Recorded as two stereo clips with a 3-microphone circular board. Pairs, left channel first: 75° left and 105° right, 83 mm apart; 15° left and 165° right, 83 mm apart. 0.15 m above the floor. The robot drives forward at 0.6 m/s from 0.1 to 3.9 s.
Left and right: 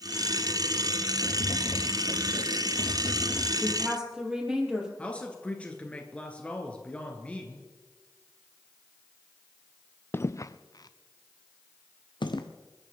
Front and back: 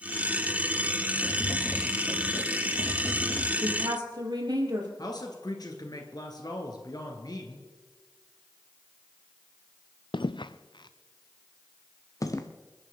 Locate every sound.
1.2 s tapping: 100° left, 2.0 m; by 3.5 s 130° left, 2.5 m
3.6 s a woman speaking: 175° left, 4 m
5.0 s a man speaking: 5° left, 2.5 m
10.1 s footsteps: 15° left, 0.7 m; by 12.5 s 60° left, 1.7 m